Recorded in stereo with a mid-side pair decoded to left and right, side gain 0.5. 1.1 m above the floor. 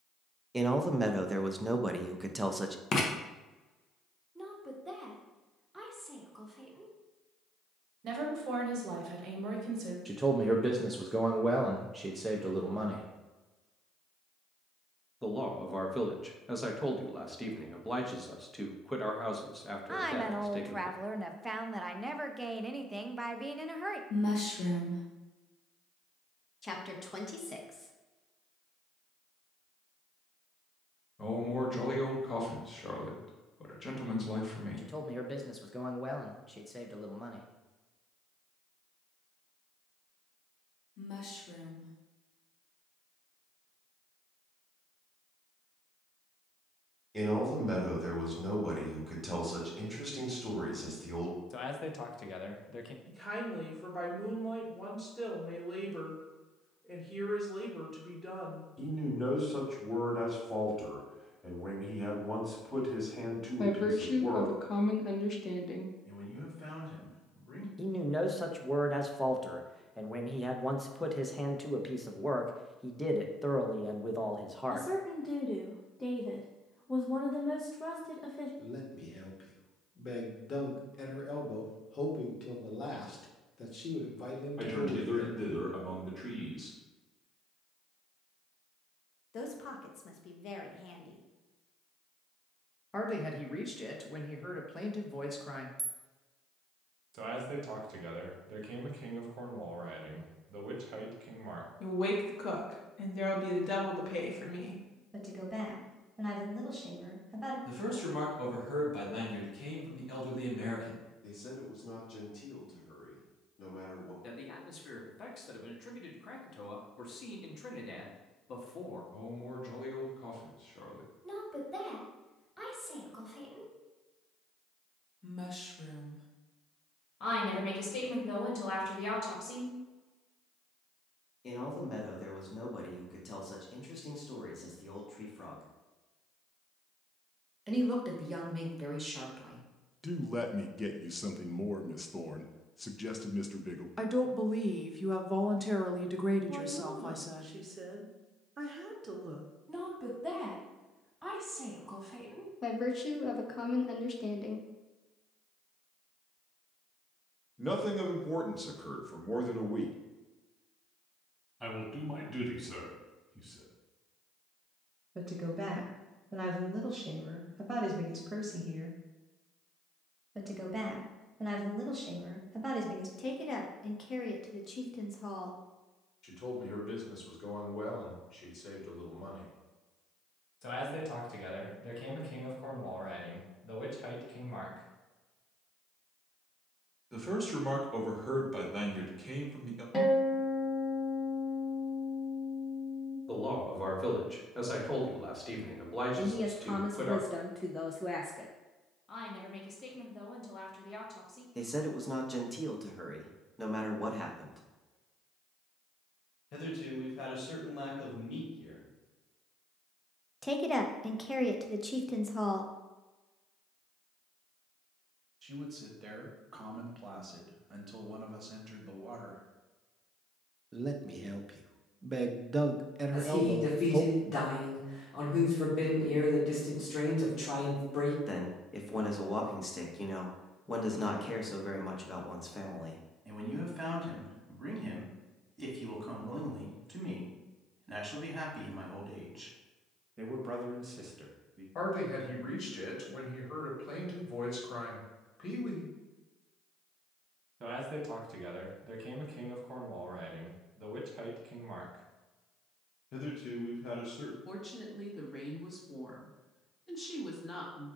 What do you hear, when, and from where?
0.5 s a man speaking: 10° right, 0.5 m
2.9 s writing: 55° left, 0.7 m
4.3 s a woman speaking: 5° right, 1.1 m
8.0 s a woman speaking: 65° right, 1.0 m
10.1 s a man speaking: 15° right, 0.5 m
15.2 s a man speaking: 5° left, 0.8 m
19.9 s a woman speaking: 15° right, 0.5 m
24.1 s a woman speaking: 70° left, 0.8 m
26.6 s a woman speaking: 30° left, 0.9 m
31.2 s a man speaking: 30° left, 1.3 m
34.8 s a man speaking: 10° left, 0.5 m
41.0 s a woman speaking: 65° left, 1.2 m
47.1 s a man speaking: 5° right, 1.4 m
51.5 s a man speaking: 50° left, 0.7 m
53.0 s a woman speaking: 5° left, 1.3 m
58.8 s a man speaking: 10° left, 1.5 m
63.6 s a woman speaking: 50° left, 0.8 m
66.0 s a man speaking: 60° left, 1.3 m
67.8 s a man speaking: 5° left, 0.7 m
74.7 s a woman speaking: 25° left, 0.7 m
78.6 s a man speaking: 50° left, 1.2 m
84.6 s a man speaking: 15° left, 1.2 m
89.3 s a woman speaking: 65° left, 0.8 m
92.9 s a man speaking: 25° left, 0.9 m
95.8 s a rattle: 20° right, 0.8 m
97.1 s a man speaking: 70° right, 1.0 m
101.8 s a woman speaking: 65° left, 1.1 m
105.1 s a woman speaking: 5° right, 1.6 m
107.7 s a man speaking: 65° left, 1.7 m
111.2 s a man speaking: 70° left, 1.2 m
114.2 s a man speaking: 60° left, 1.1 m
119.1 s a man speaking: 70° left, 1.3 m
121.2 s a woman speaking: straight ahead, 1.5 m
125.2 s a woman speaking: 20° left, 1.3 m
127.2 s a woman speaking: 65° left, 1.6 m
131.4 s a man speaking: 40° left, 1.0 m
137.7 s a woman speaking: 15° right, 1.2 m
140.0 s a man speaking: 20° left, 0.6 m
144.0 s a woman speaking: 5° left, 0.7 m
146.5 s a woman speaking: 40° right, 0.9 m
149.7 s a woman speaking: 5° right, 1.6 m
152.6 s a woman speaking: 35° left, 0.8 m
157.6 s a man speaking: straight ahead, 0.9 m
161.6 s a man speaking: 5° right, 1.6 m
165.2 s a woman speaking: 25° right, 1.1 m
170.3 s a woman speaking: 15° right, 1.3 m
173.2 s a woman speaking: 45° left, 0.9 m
176.2 s a man speaking: 55° left, 1.3 m
180.6 s a man speaking: 65° left, 1.6 m
187.1 s a man speaking: 10° right, 1.2 m
189.9 s a guitar: 20° left, 1.2 m
193.3 s a man speaking: 10° left, 1.3 m
196.2 s a woman speaking: 15° left, 0.5 m
199.1 s a woman speaking: 40° left, 1.3 m
201.6 s a man speaking: straight ahead, 0.9 m
206.5 s a man speaking: 65° left, 1.5 m
210.4 s a woman speaking: 10° left, 0.7 m
215.4 s a man speaking: 40° right, 1.1 m
220.7 s a man speaking: 25° right, 0.6 m
223.1 s a man speaking: 60° left, 1.2 m
228.3 s a man speaking: 25° left, 0.9 m
233.2 s a man speaking: 15° right, 1.4 m
240.2 s a man speaking: 30° right, 1.1 m
241.8 s a man speaking: 60° left, 1.4 m
247.6 s a man speaking: 50° right, 1.1 m
253.1 s a man speaking: 60° left, 0.7 m
254.4 s a woman speaking: 20° left, 1.4 m